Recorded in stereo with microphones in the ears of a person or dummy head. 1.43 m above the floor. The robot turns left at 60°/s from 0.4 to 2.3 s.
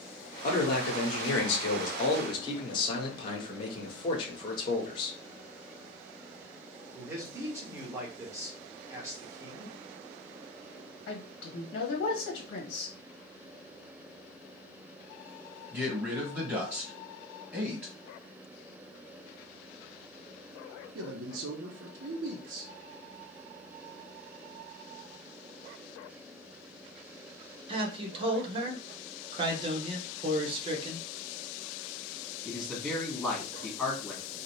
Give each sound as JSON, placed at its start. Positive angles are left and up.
{"t": 0.4, "sound": "a man speaking", "azimuth_deg": 135, "distance_m": 1.0}
{"t": 6.9, "sound": "a man speaking", "side_deg": -15, "distance_m": 0.9}
{"t": 11.1, "sound": "a woman speaking", "side_deg": 70, "distance_m": 1.2}
{"t": 15.7, "sound": "a man speaking", "side_deg": -10, "distance_m": 1.2}
{"t": 20.9, "sound": "a man speaking", "side_deg": -70, "distance_m": 0.6}
{"t": 27.7, "sound": "a man speaking", "side_deg": -35, "distance_m": 0.7}
{"t": 32.5, "sound": "a man speaking", "side_deg": 10, "distance_m": 1.3}